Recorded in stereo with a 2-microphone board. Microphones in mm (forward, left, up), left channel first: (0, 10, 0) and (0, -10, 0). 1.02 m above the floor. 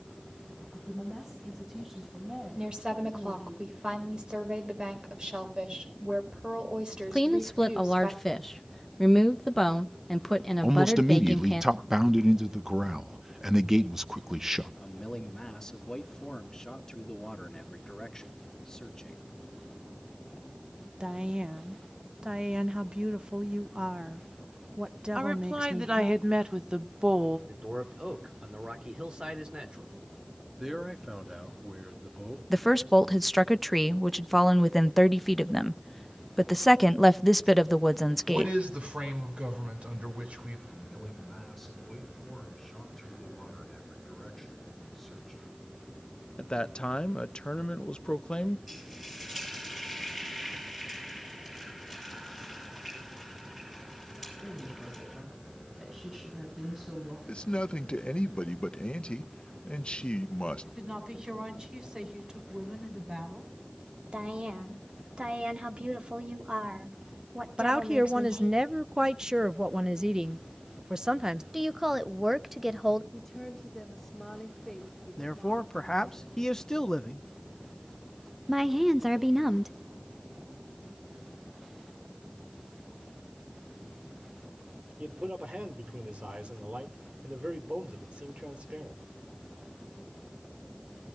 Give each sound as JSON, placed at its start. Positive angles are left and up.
{"t": 0.7, "sound": "a woman speaking", "side_deg": -10, "distance_m": 6.0}
{"t": 2.5, "sound": "a woman speaking", "side_deg": -40, "distance_m": 4.0}
{"t": 7.1, "sound": "a woman speaking", "side_deg": 5, "distance_m": 0.7}
{"t": 10.6, "sound": "a man speaking", "side_deg": -25, "distance_m": 0.9}
{"t": 14.8, "sound": "a man speaking", "side_deg": 20, "distance_m": 1.9}
{"t": 21.0, "sound": "a woman speaking", "side_deg": -40, "distance_m": 1.0}
{"t": 25.1, "sound": "a woman speaking", "side_deg": -45, "distance_m": 1.1}
{"t": 27.5, "sound": "a man speaking", "side_deg": -40, "distance_m": 2.5}
{"t": 30.6, "sound": "a man speaking", "side_deg": -10, "distance_m": 1.6}
{"t": 32.5, "sound": "a woman speaking", "side_deg": 10, "distance_m": 0.7}
{"t": 38.3, "sound": "a man speaking", "side_deg": -80, "distance_m": 5.0}
{"t": 40.7, "sound": "a man speaking", "side_deg": 5, "distance_m": 8.5}
{"t": 46.4, "sound": "a man speaking", "side_deg": 50, "distance_m": 0.7}
{"t": 48.7, "sound": "frying", "side_deg": -5, "distance_m": 6.5}
{"t": 54.2, "sound": "a woman speaking", "side_deg": -15, "distance_m": 8.5}
{"t": 57.3, "sound": "a man speaking", "side_deg": 55, "distance_m": 0.9}
{"t": 60.8, "sound": "a woman speaking", "side_deg": -40, "distance_m": 3.5}
{"t": 64.1, "sound": "a woman speaking", "side_deg": -70, "distance_m": 2.5}
{"t": 67.6, "sound": "a woman speaking", "side_deg": -30, "distance_m": 0.7}
{"t": 71.5, "sound": "a woman speaking", "side_deg": -5, "distance_m": 0.6}
{"t": 73.1, "sound": "a woman speaking", "side_deg": 20, "distance_m": 2.0}
{"t": 75.2, "sound": "a man speaking", "side_deg": 20, "distance_m": 0.6}
{"t": 78.5, "sound": "a woman speaking", "side_deg": -5, "distance_m": 0.6}
{"t": 85.0, "sound": "a man speaking", "side_deg": -85, "distance_m": 3.0}